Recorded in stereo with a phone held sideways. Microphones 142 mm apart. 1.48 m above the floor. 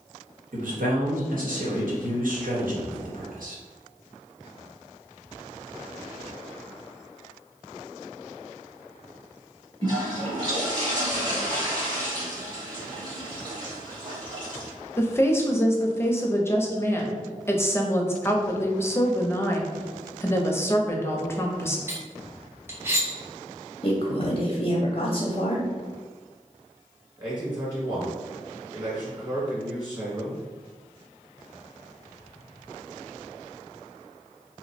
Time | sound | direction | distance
0.5 | a man speaking | 75° right (ahead or behind) | 1.1 m
9.8 | a toilet flushing | 30° right (ahead or behind) | 1.7 m
15.0 | a woman speaking | 15° left (ahead or behind) | 0.6 m
21.9 | cutlery clinking | 15° right (ahead or behind) | 0.9 m
23.8 | a woman speaking | 40° left (ahead or behind) | 0.6 m
27.2 | a man speaking | 30° right (ahead or behind) | 1.8 m